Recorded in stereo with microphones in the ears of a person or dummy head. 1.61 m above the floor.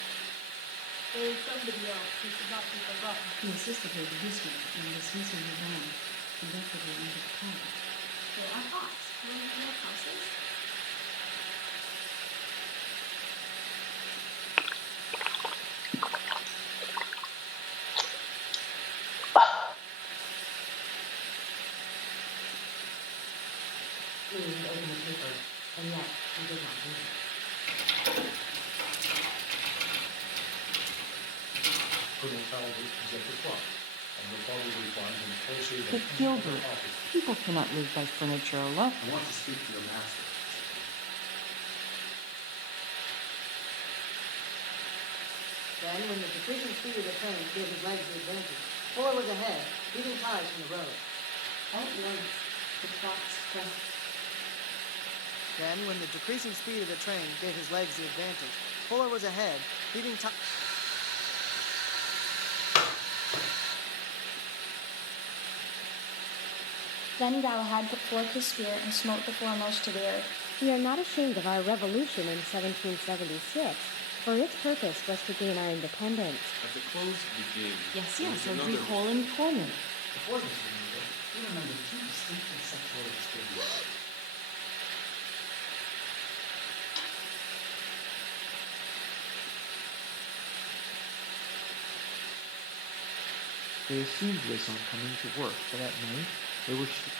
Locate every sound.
1.1 s a woman speaking: 5° left (ahead or behind), 5 m
3.4 s a woman speaking: 40° right (ahead or behind), 3 m
8.4 s a woman speaking: 70° right (ahead or behind), 4 m
14.6 s a gasp: centre (ahead or behind), 0.6 m
24.3 s a woman speaking: 25° left (ahead or behind), 5.5 m
27.7 s typing on a keyboard: 55° right (ahead or behind), 6.5 m
32.2 s a man speaking: 35° left (ahead or behind), 6 m
35.9 s a woman speaking: 30° right (ahead or behind), 1.0 m
39.0 s a man speaking: 85° left, 4.5 m
45.8 s a man speaking: 20° right (ahead or behind), 4 m
51.7 s a woman speaking: 40° right (ahead or behind), 4 m
55.6 s a man speaking: 70° left (ahead or behind), 0.7 m
60.4 s crushing: 60° right (ahead or behind), 5.5 m
62.8 s a door slam: 45° left (ahead or behind), 5.5 m
67.2 s a woman speaking: 20° left (ahead or behind), 2 m
70.6 s a woman speaking: 35° left (ahead or behind), 0.6 m
76.6 s a man speaking: 55° left (ahead or behind), 3 m
77.9 s a woman speaking: 30° right (ahead or behind), 1.5 m
80.1 s a man speaking: 20° left (ahead or behind), 9.5 m
83.5 s a gasp: 15° right (ahead or behind), 0.9 m
87.0 s a snare drum: 60° left (ahead or behind), 9 m
93.9 s a man speaking: 10° right (ahead or behind), 0.9 m